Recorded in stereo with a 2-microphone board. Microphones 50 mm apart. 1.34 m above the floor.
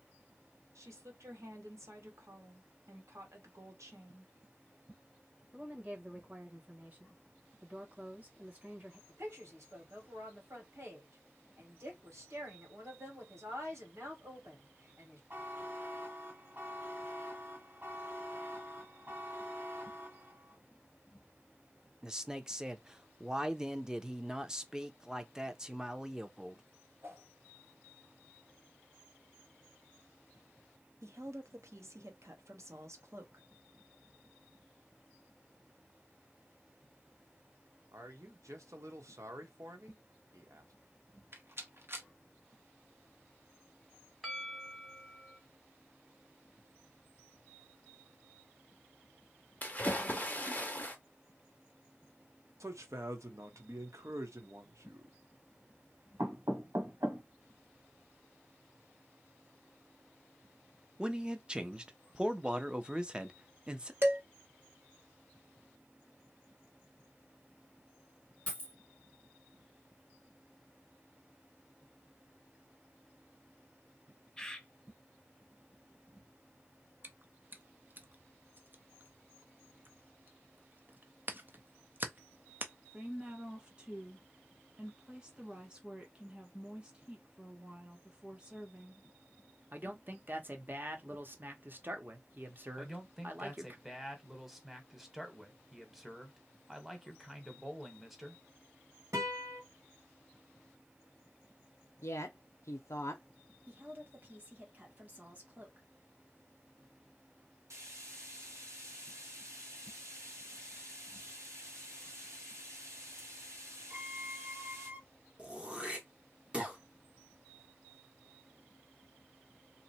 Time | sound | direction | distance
0.8 | a woman speaking | 75° right (ahead or behind) | 1.4 m
5.5 | a woman speaking | 35° right (ahead or behind) | 1.2 m
9.1 | a woman speaking | 65° right (ahead or behind) | 1.8 m
15.3 | a buzzer | 35° right (ahead or behind) | 1.6 m
22.0 | a man speaking | 15° right (ahead or behind) | 0.5 m
27.0 | a whoosh | 50° right (ahead or behind) | 1.5 m
31.0 | a woman speaking | 70° right (ahead or behind) | 0.9 m
37.9 | a man speaking | 85° right | 1.0 m
41.3 | a rattle | 50° right (ahead or behind) | 0.9 m
44.2 | a bell | 5° right (ahead or behind) | 1.1 m
49.6 | a splash | 30° left (ahead or behind) | 0.9 m
52.6 | a man speaking | 75° right (ahead or behind) | 0.9 m
56.2 | knocking | 85° right | 1.5 m
61.0 | a man speaking | 15° right (ahead or behind) | 0.5 m
64.0 | dishes clattering | 50° right (ahead or behind) | 1.7 m
68.5 | a dropped coin | 30° left (ahead or behind) | 1.4 m
74.4 | a bird | 15° left (ahead or behind) | 0.7 m
77.0 | chewing | 40° right (ahead or behind) | 0.5 m
82.9 | a woman speaking | 20° right (ahead or behind) | 1.3 m
89.7 | a man speaking | 40° right (ahead or behind) | 0.8 m
92.8 | a man speaking | 5° right (ahead or behind) | 1.0 m
99.1 | a guitar | 70° right (ahead or behind) | 1.9 m
102.0 | a woman speaking | 65° left (ahead or behind) | 0.5 m
103.7 | a woman speaking | 35° right (ahead or behind) | 1.6 m
107.7 | frying | 75° right (ahead or behind) | 1.4 m
113.9 | a violin | 35° right (ahead or behind) | 0.7 m
115.4 | throat clearing | 25° right (ahead or behind) | 1.0 m